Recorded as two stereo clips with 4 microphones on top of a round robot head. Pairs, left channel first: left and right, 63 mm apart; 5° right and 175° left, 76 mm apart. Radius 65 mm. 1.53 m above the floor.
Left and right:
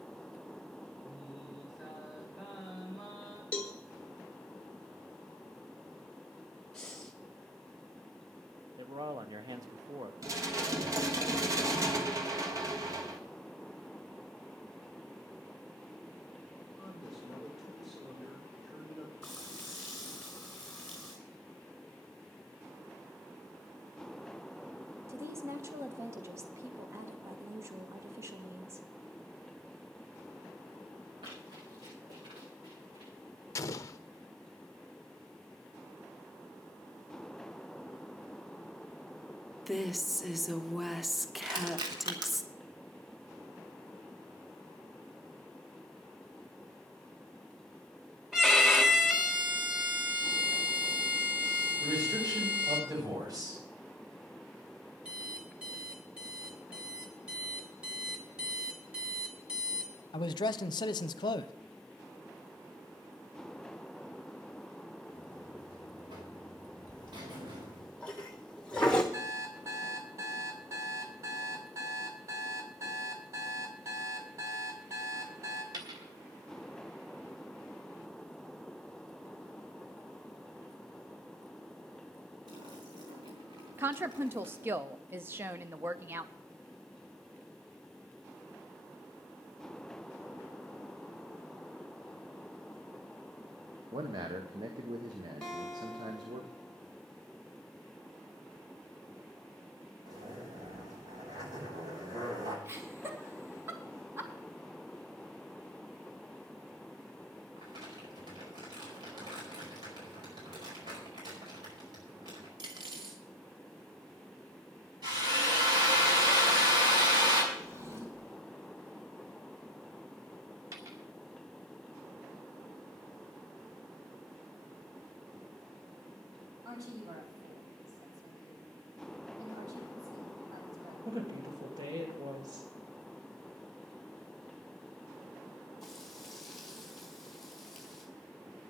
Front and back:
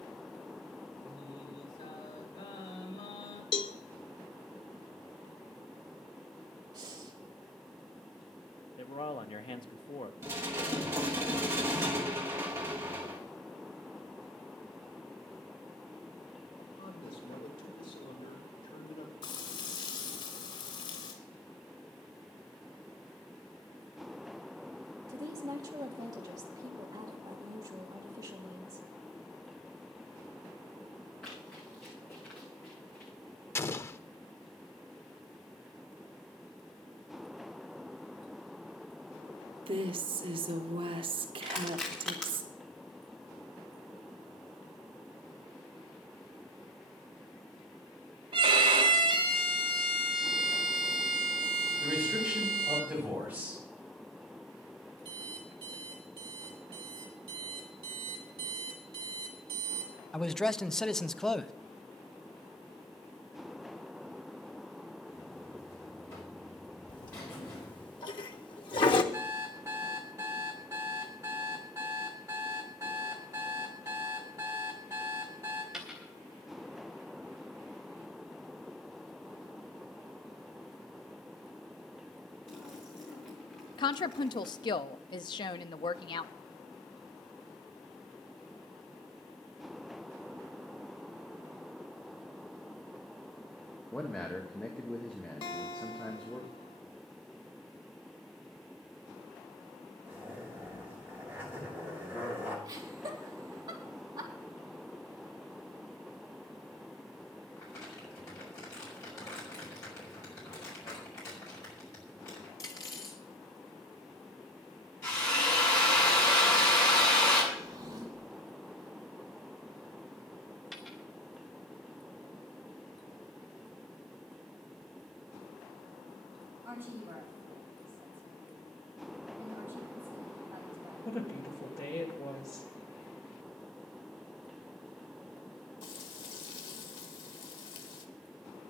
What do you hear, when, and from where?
1.0 s singing: straight ahead, 3 m
3.5 s a cowbell: 20° left, 0.8 m
6.7 s breathing: 170° left, 1.5 m
8.8 s a man speaking: 40° right, 0.8 m
10.2 s dishes clattering: 115° right, 1.4 m
16.6 s a man speaking: straight ahead, 2 m
19.2 s frying: 10° left, 3.5 m
25.1 s a woman speaking: 135° right, 1.7 m
31.2 s running footsteps: 80° right, 8 m; by 33.1 s 70° right, 8 m
33.5 s an explosion: 50° left, 0.6 m
39.7 s a woman speaking: 175° right, 0.9 m
41.4 s crushing: 85° right, 1.6 m
48.3 s a violin: 175° right, 3 m
51.8 s a man speaking: 105° right, 8 m
55.0 s an alarm clock: 165° right, 2 m
60.1 s a man speaking: 80° left, 0.6 m
65.1 s a buzzer: 65° right, 4.5 m
66.9 s a toilet flushing: 10° left, 1.0 m
69.1 s an alarm clock: 120° right, 1.5 m
75.7 s a dropped coin: 95° right, 1.9 m
82.5 s a splash: 85° right, 4.5 m
83.8 s a woman speaking: 30° right, 0.6 m
93.9 s a man speaking: 80° right, 1.0 m
95.4 s a guitar: 10° left, 1.5 m
100.0 s a zipper: 105° right, 8.5 m
102.7 s laughter: 140° right, 2.5 m
107.6 s crumpling: 65° right, 5 m
112.6 s cutlery clinking: 60° right, 1.0 m
115.0 s a drill: 65° right, 7 m
117.5 s a drawer: 135° right, 4.5 m
120.7 s a dropped coin: 90° right, 0.9 m
126.7 s a woman speaking: 110° right, 8 m
131.1 s a woman speaking: 60° right, 1.8 m
135.8 s frying: 5° left, 1.8 m